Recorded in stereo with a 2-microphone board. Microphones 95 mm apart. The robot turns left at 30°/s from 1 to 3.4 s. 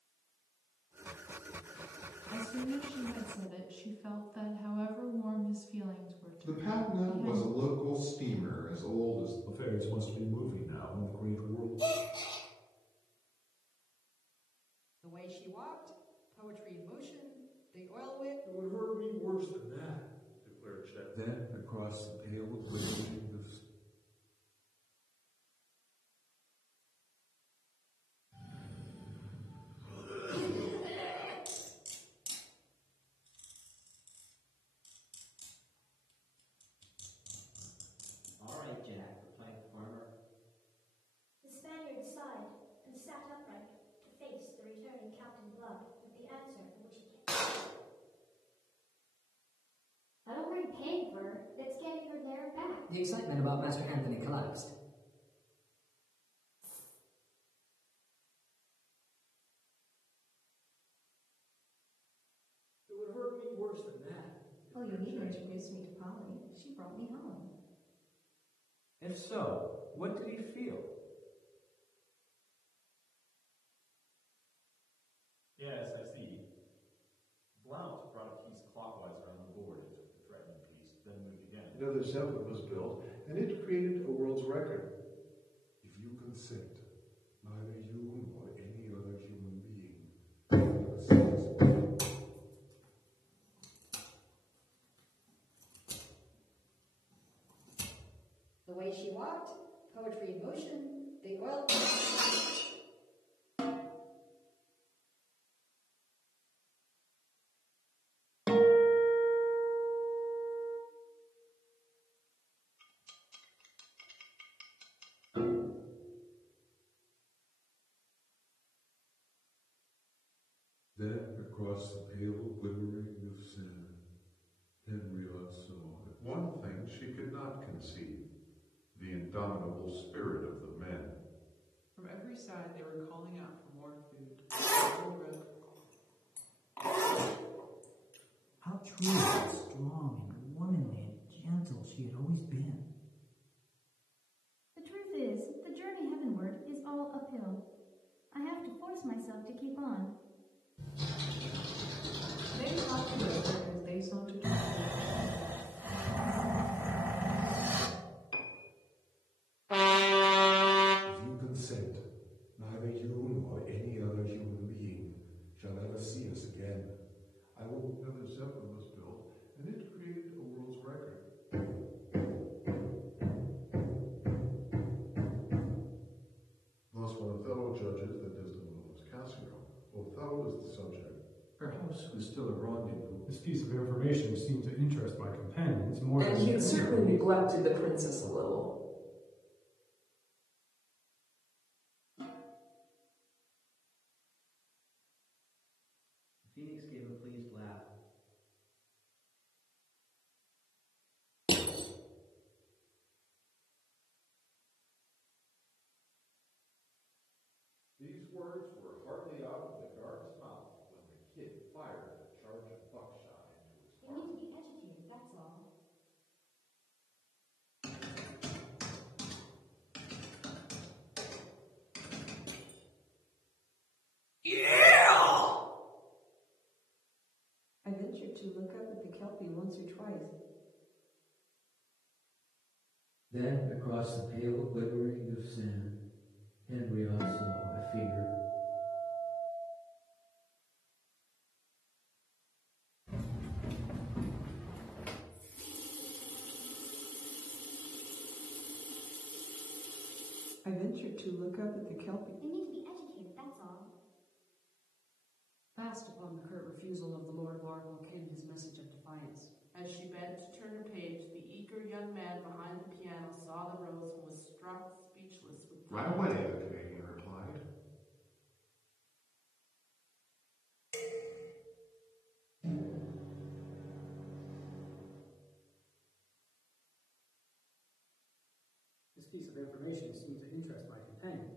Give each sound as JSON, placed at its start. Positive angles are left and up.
{"t": 2.3, "sound": "a woman speaking", "azimuth_deg": 15, "distance_m": 1.6}
{"t": 6.4, "sound": "a man speaking", "side_deg": -20, "distance_m": 2.5}
{"t": 9.5, "sound": "a man speaking", "side_deg": 30, "distance_m": 1.9}
{"t": 11.8, "sound": "a gasp", "side_deg": 55, "distance_m": 1.0}
{"t": 15.0, "sound": "a woman speaking", "side_deg": -5, "distance_m": 1.2}
{"t": 18.4, "sound": "a man speaking", "side_deg": 5, "distance_m": 2.0}
{"t": 21.1, "sound": "a man speaking", "side_deg": -35, "distance_m": 1.2}
{"t": 22.6, "sound": "a whoosh", "side_deg": 55, "distance_m": 1.2}
{"t": 28.3, "sound": "a cough", "side_deg": -25, "distance_m": 2.5}
{"t": 31.4, "sound": "cutlery clinking", "side_deg": -65, "distance_m": 2.0}
{"t": 38.4, "sound": "a man speaking", "side_deg": -40, "distance_m": 3.0}
{"t": 41.4, "sound": "a woman speaking", "side_deg": -15, "distance_m": 3.0}
{"t": 47.3, "sound": "a gunshot", "side_deg": 10, "distance_m": 1.0}
{"t": 50.3, "sound": "a woman speaking", "side_deg": -45, "distance_m": 3.0}
{"t": 52.9, "sound": "a man speaking", "side_deg": -35, "distance_m": 1.4}
{"t": 56.6, "sound": "a dropped coin", "side_deg": -35, "distance_m": 2.0}
{"t": 62.9, "sound": "a man speaking", "side_deg": -15, "distance_m": 3.0}
{"t": 64.7, "sound": "a woman speaking", "side_deg": -30, "distance_m": 1.8}
{"t": 69.0, "sound": "a man speaking", "side_deg": 20, "distance_m": 1.1}
{"t": 75.6, "sound": "a man speaking", "side_deg": -40, "distance_m": 2.0}
{"t": 81.7, "sound": "a man speaking", "side_deg": -15, "distance_m": 2.5}
{"t": 85.8, "sound": "a man speaking", "side_deg": -30, "distance_m": 1.8}
{"t": 90.5, "sound": "hammering", "side_deg": 50, "distance_m": 0.6}
{"t": 92.0, "sound": "scissors", "side_deg": -45, "distance_m": 1.5}
{"t": 98.7, "sound": "a woman speaking", "side_deg": -20, "distance_m": 3.0}
{"t": 101.7, "sound": "breaking glass", "side_deg": -30, "distance_m": 3.0}
{"t": 103.6, "sound": "a snare drum", "side_deg": -5, "distance_m": 1.7}
{"t": 108.5, "sound": "a guitar", "side_deg": -10, "distance_m": 1.0}
{"t": 112.8, "sound": "cutlery clinking", "side_deg": -10, "distance_m": 1.0}
{"t": 115.3, "sound": "a piano", "side_deg": -55, "distance_m": 1.3}
{"t": 121.0, "sound": "a man speaking", "side_deg": 25, "distance_m": 1.8}
{"t": 126.2, "sound": "a man speaking", "side_deg": 10, "distance_m": 2.5}
{"t": 132.0, "sound": "a woman speaking", "side_deg": 0, "distance_m": 1.5}
{"t": 134.5, "sound": "a zipper", "side_deg": 20, "distance_m": 1.2}
{"t": 138.6, "sound": "a man speaking", "side_deg": 20, "distance_m": 1.3}
{"t": 144.8, "sound": "a woman speaking", "side_deg": -20, "distance_m": 1.1}
{"t": 150.8, "sound": "typing on a keyboard", "side_deg": -45, "distance_m": 3.5}
{"t": 152.5, "sound": "a woman speaking", "side_deg": -25, "distance_m": 1.9}
{"t": 154.4, "sound": "snoring", "side_deg": -20, "distance_m": 0.8}
{"t": 158.3, "sound": "a piano", "side_deg": 55, "distance_m": 0.8}
{"t": 159.7, "sound": "a trumpet", "side_deg": -5, "distance_m": 1.3}
{"t": 161.1, "sound": "a man speaking", "side_deg": -25, "distance_m": 2.5}
{"t": 168.0, "sound": "a man speaking", "side_deg": -20, "distance_m": 1.5}
{"t": 171.5, "sound": "hammering", "side_deg": -25, "distance_m": 1.2}
{"t": 176.9, "sound": "a man speaking", "side_deg": 10, "distance_m": 2.0}
{"t": 181.6, "sound": "a man speaking", "side_deg": -5, "distance_m": 2.0}
{"t": 183.3, "sound": "a man speaking", "side_deg": 10, "distance_m": 1.3}
{"t": 186.2, "sound": "a woman speaking", "side_deg": -35, "distance_m": 2.0}
{"t": 192.2, "sound": "a snare drum", "side_deg": -65, "distance_m": 2.0}
{"t": 196.4, "sound": "a man speaking", "side_deg": 10, "distance_m": 2.5}
{"t": 201.5, "sound": "crushing", "side_deg": 70, "distance_m": 0.9}
{"t": 208.0, "sound": "a man speaking", "side_deg": -10, "distance_m": 2.5}
{"t": 214.0, "sound": "a woman speaking", "side_deg": -65, "distance_m": 3.0}
{"t": 217.8, "sound": "typing on a keyboard", "side_deg": -5, "distance_m": 2.5}
{"t": 222.5, "sound": "crushing", "side_deg": -50, "distance_m": 1.1}
{"t": 224.4, "sound": "a shout", "side_deg": 25, "distance_m": 1.3}
{"t": 227.8, "sound": "a woman speaking", "side_deg": 20, "distance_m": 1.5}
{"t": 233.3, "sound": "a man speaking", "side_deg": -30, "distance_m": 3.0}
{"t": 237.2, "sound": "a guitar", "side_deg": 35, "distance_m": 0.7}
{"t": 243.1, "sound": "running footsteps", "side_deg": 0, "distance_m": 2.0}
{"t": 245.3, "sound": "a running tap", "side_deg": 15, "distance_m": 0.7}
{"t": 250.7, "sound": "a woman speaking", "side_deg": -20, "distance_m": 1.2}
{"t": 252.4, "sound": "a woman speaking", "side_deg": -15, "distance_m": 1.4}
{"t": 255.8, "sound": "a woman speaking", "side_deg": -30, "distance_m": 1.2}
{"t": 259.7, "sound": "a woman speaking", "side_deg": -15, "distance_m": 1.3}
{"t": 265.9, "sound": "a man speaking", "side_deg": 10, "distance_m": 1.5}
{"t": 270.9, "sound": "dishes clattering", "side_deg": 30, "distance_m": 0.9}
{"t": 272.6, "sound": "a microwave", "side_deg": -15, "distance_m": 3.5}
{"t": 279.2, "sound": "a man speaking", "side_deg": 35, "distance_m": 1.6}